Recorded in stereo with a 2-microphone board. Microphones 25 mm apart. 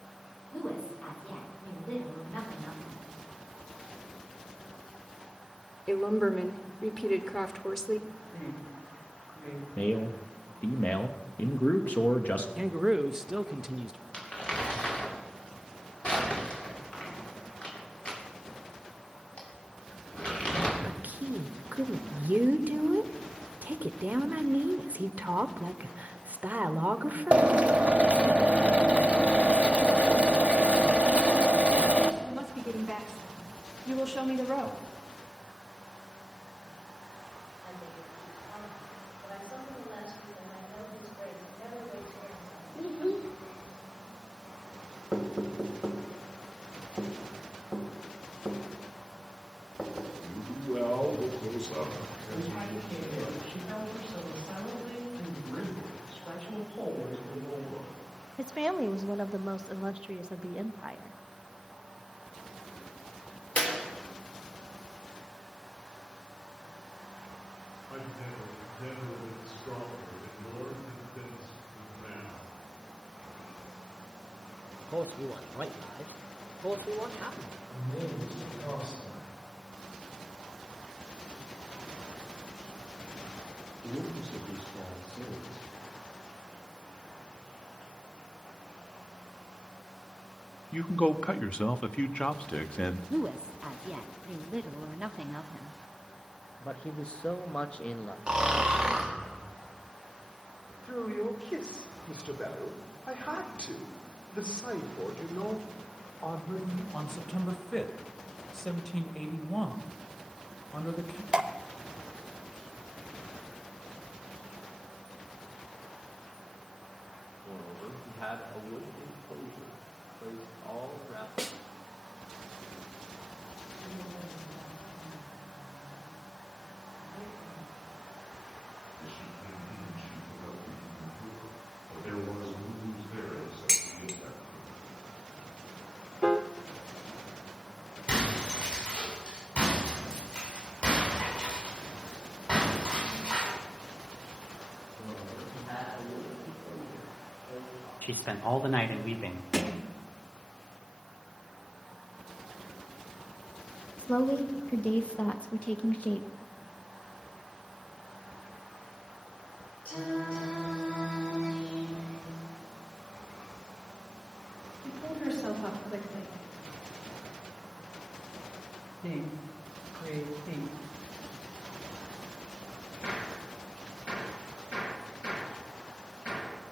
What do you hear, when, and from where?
0.5 s a woman speaking: 70° left (ahead or behind), 6 m
5.9 s a woman speaking: 25° left (ahead or behind), 0.9 m
8.3 s a woman speaking: 65° left (ahead or behind), 3.5 m
9.8 s a man speaking: 70° left (ahead or behind), 0.8 m
12.6 s a man speaking: 25° right (ahead or behind), 0.5 m
14.1 s crumpling: 45° left (ahead or behind), 3 m
20.8 s a woman speaking: 75° right (ahead or behind), 0.9 m
27.3 s a drill: 50° right (ahead or behind), 0.8 m
32.2 s a woman speaking: 20° right (ahead or behind), 2.5 m
37.6 s a woman speaking: 90° left, 9 m
42.8 s a child speaking: 50° left (ahead or behind), 1.0 m
45.1 s knocking: 55° right (ahead or behind), 2 m
50.2 s a man speaking: 15° left (ahead or behind), 2.5 m
52.3 s a woman speaking: 55° left (ahead or behind), 6.5 m
58.4 s a woman speaking: 35° right (ahead or behind), 0.5 m
63.6 s a clap: 80° left, 4 m
67.9 s a man speaking: 55° left (ahead or behind), 5 m
74.9 s a man speaking: 65° right (ahead or behind), 0.8 m
77.7 s a man speaking: 90° left, 7.5 m
83.8 s a man speaking: 40° left (ahead or behind), 4 m
90.7 s a man speaking: 45° left (ahead or behind), 0.7 m
93.1 s a woman speaking: 20° right (ahead or behind), 0.5 m
96.6 s a man speaking: 40° left (ahead or behind), 0.7 m
98.3 s snoring: 30° right (ahead or behind), 1.9 m
100.8 s a man speaking: 50° left (ahead or behind), 1.7 m
106.9 s a man speaking: 25° left (ahead or behind), 1.3 m
111.3 s dripping: 25° right (ahead or behind), 0.7 m
117.4 s a man speaking: 80° left, 2 m
121.4 s a snare drum: 5° right (ahead or behind), 1.0 m
123.8 s a woman speaking: 75° left (ahead or behind), 7 m
129.0 s a man speaking: 60° left (ahead or behind), 8 m
133.7 s dishes clattering: 10° left (ahead or behind), 1.2 m
136.2 s a piano: 20° right (ahead or behind), 0.6 m
138.1 s breaking glass: 65° left (ahead or behind), 7 m
145.0 s a man speaking: 75° left (ahead or behind), 7.5 m
148.0 s a man speaking: 75° left (ahead or behind), 1.0 m
149.5 s a thud: 5° left (ahead or behind), 1.1 m
154.0 s a woman speaking: 55° left (ahead or behind), 1.1 m
159.8 s singing: 80° left, 3.5 m
164.8 s a woman speaking: 15° left (ahead or behind), 5.5 m
169.0 s a woman speaking: 75° left (ahead or behind), 2 m
173.0 s a gunshot: 80° left, 8 m